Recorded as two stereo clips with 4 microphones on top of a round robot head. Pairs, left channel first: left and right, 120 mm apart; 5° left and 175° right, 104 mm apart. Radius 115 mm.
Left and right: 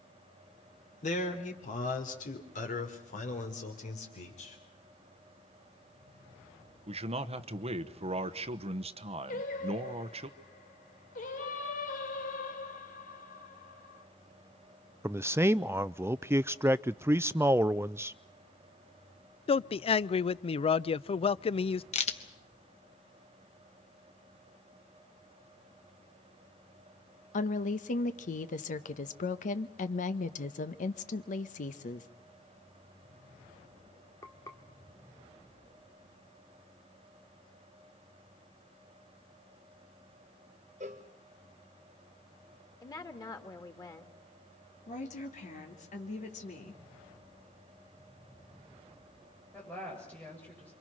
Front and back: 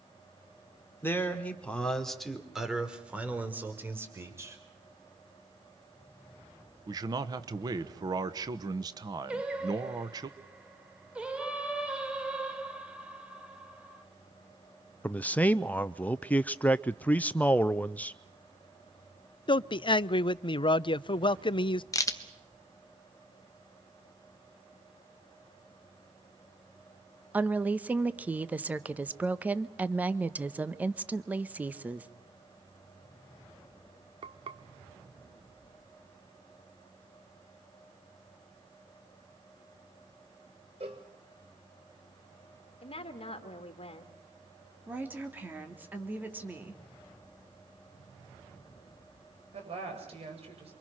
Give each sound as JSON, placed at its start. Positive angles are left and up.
{"t": 1.0, "sound": "a man speaking", "azimuth_deg": 75, "distance_m": 3.0}
{"t": 6.9, "sound": "a man speaking", "azimuth_deg": -120, "distance_m": 1.1}
{"t": 9.3, "sound": "singing", "azimuth_deg": 110, "distance_m": 1.8}
{"t": 15.0, "sound": "a man speaking", "azimuth_deg": -45, "distance_m": 0.5}
{"t": 19.5, "sound": "a man speaking", "azimuth_deg": 50, "distance_m": 0.5}
{"t": 21.9, "sound": "a crack", "azimuth_deg": 65, "distance_m": 1.9}
{"t": 27.3, "sound": "a woman speaking", "azimuth_deg": 110, "distance_m": 0.9}
{"t": 34.2, "sound": "frying", "azimuth_deg": 160, "distance_m": 1.3}
{"t": 40.8, "sound": "a cowbell", "azimuth_deg": -125, "distance_m": 1.5}
{"t": 42.8, "sound": "a woman speaking", "azimuth_deg": 30, "distance_m": 3.0}
{"t": 44.9, "sound": "a woman speaking", "azimuth_deg": 115, "distance_m": 2.5}
{"t": 49.5, "sound": "a woman speaking", "azimuth_deg": 170, "distance_m": 8.0}